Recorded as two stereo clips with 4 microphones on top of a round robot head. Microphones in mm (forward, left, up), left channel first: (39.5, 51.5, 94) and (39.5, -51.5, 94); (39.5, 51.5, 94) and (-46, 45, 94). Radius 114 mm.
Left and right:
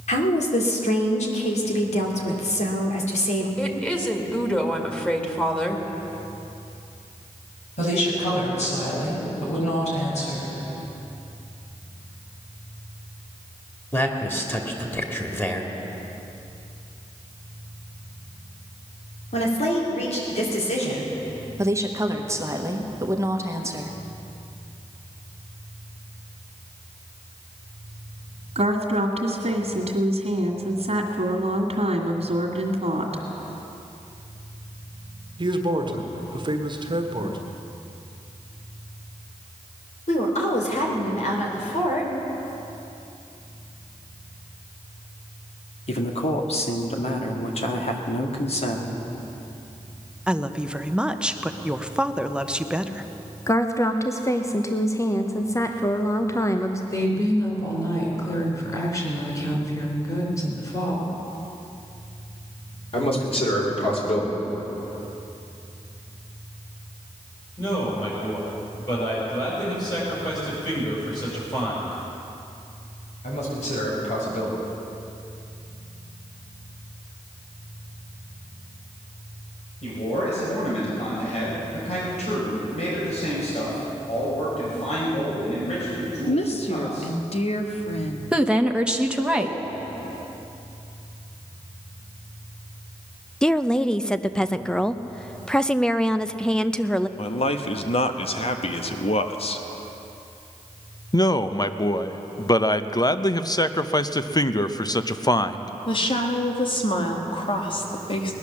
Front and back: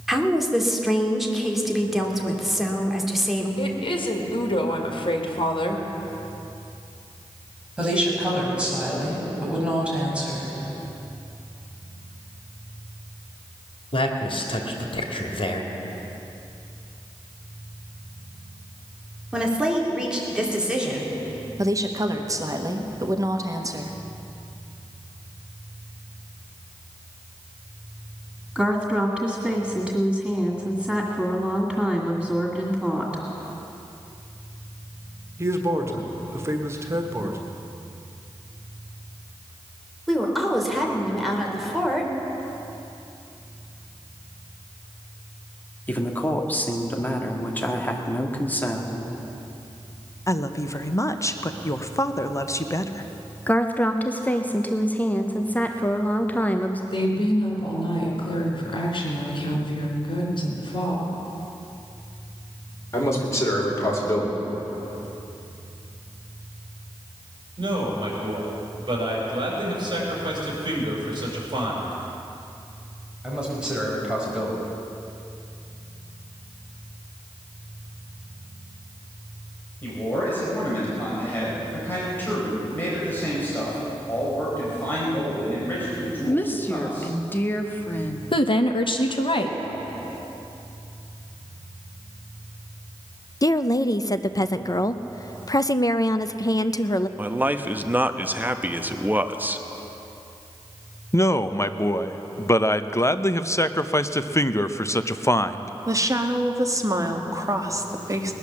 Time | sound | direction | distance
0.1 | a woman speaking | 95° left | 2.5 m
3.6 | a woman speaking | 10° left | 2 m
7.8 | a woman speaking | 105° left | 5.5 m
13.9 | a man speaking | 20° left | 2.5 m
19.3 | a woman speaking | 105° left | 3 m
21.6 | a woman speaking | 140° right | 1.2 m
28.6 | a woman speaking | 90° right | 1.9 m
35.4 | a man speaking | 120° right | 1.4 m
40.1 | a woman speaking | 95° left | 3 m
45.9 | a man speaking | 75° left | 2 m
50.3 | a woman speaking | 15° right | 1.0 m
53.5 | a woman speaking | 60° left | 1.0 m
56.9 | a woman speaking | 35° left | 4 m
62.9 | a man speaking | 60° left | 4 m
67.6 | a man speaking | 150° left | 5.5 m
73.2 | a man speaking | 105° left | 5 m
79.8 | a man speaking | 75° left | 5 m
86.3 | a woman speaking | 75° left | 1.6 m
88.3 | a woman speaking | 10° right | 1.1 m
93.4 | a woman speaking | 10° left | 0.6 m
97.2 | a man speaking | 115° left | 0.9 m
101.1 | a man speaking | 50° left | 0.7 m
105.9 | a woman speaking | 130° left | 1.3 m